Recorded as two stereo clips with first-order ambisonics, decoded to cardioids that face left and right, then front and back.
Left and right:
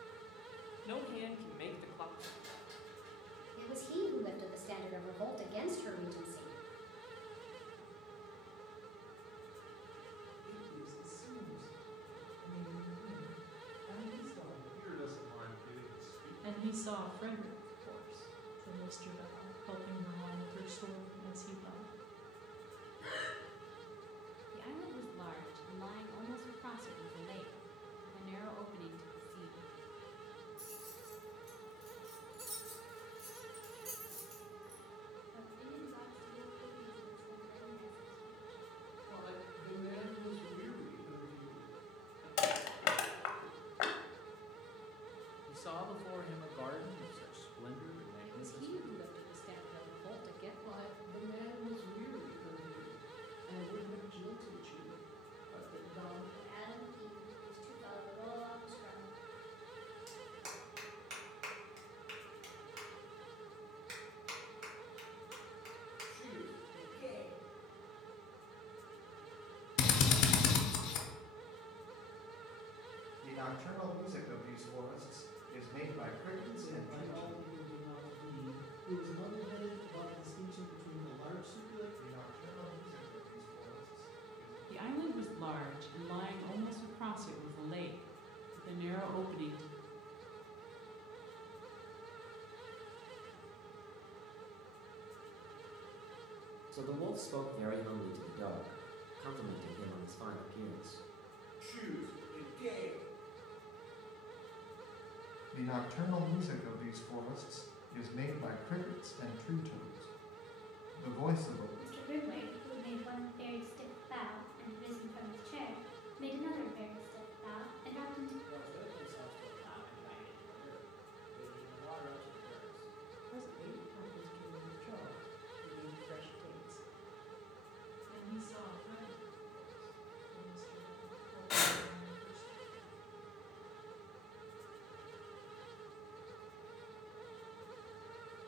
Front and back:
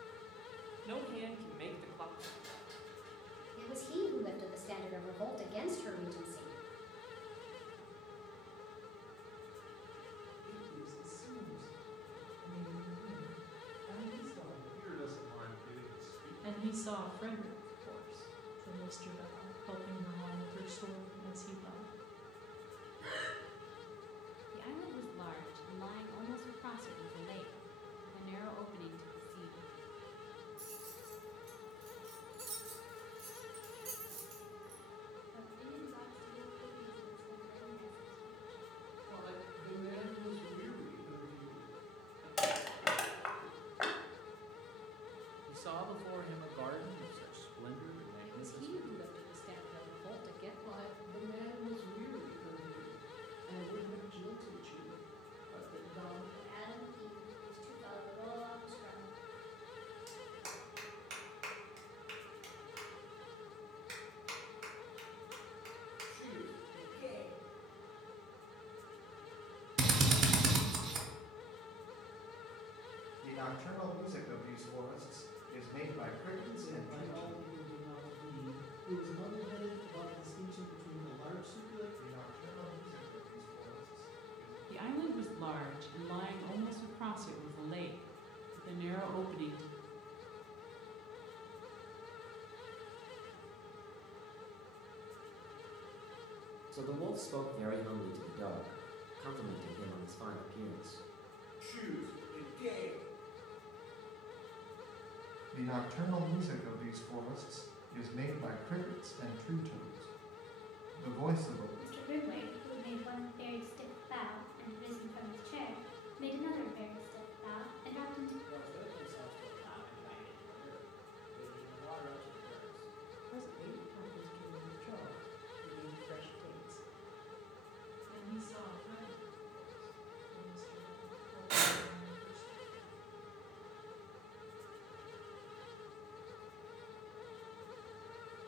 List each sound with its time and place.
0.8 s a woman speaking: 110° left, 0.6 m
2.2 s a rattle: 85° right, 2.5 m
3.6 s a woman speaking: 90° right, 1.0 m
10.5 s a woman speaking: 100° right, 1.6 m
14.8 s a man speaking: 95° right, 1.7 m
16.4 s a woman speaking: 105° right, 0.7 m
23.0 s breathing: 165° left, 1.4 m
24.5 s a woman speaking: 25° right, 0.5 m
30.6 s keys jangling: 145° right, 1.2 m
35.3 s a woman speaking: 55° right, 0.9 m
39.1 s a woman speaking: 130° right, 1.7 m
42.4 s crushing: 75° left, 0.6 m
45.5 s a man speaking: 170° left, 0.5 m
48.2 s a woman speaking: 125° right, 0.5 m
50.6 s a woman speaking: 125° right, 1.2 m
56.3 s a woman speaking: 130° right, 1.7 m
60.1 s a clap: 135° right, 1.6 m
66.1 s a man speaking: straight ahead, 1.8 m
69.8 s a drill: 125° left, 0.7 m
73.2 s a man speaking: 55° right, 1.5 m
76.4 s a man speaking: 80° right, 1.6 m
82.0 s a man speaking: 15° right, 1.3 m
84.7 s a woman speaking: 135° right, 0.7 m
96.7 s a man speaking: 120° right, 0.8 m
101.6 s a man speaking: 35° right, 1.3 m
105.5 s a man speaking: 125° left, 1.1 m
111.8 s a woman speaking: 15° right, 1.1 m
118.5 s a man speaking: 65° right, 1.5 m
123.3 s a woman speaking: 40° right, 0.7 m
128.1 s a woman speaking: 135° right, 2 m
131.5 s breathing: 150° left, 0.6 m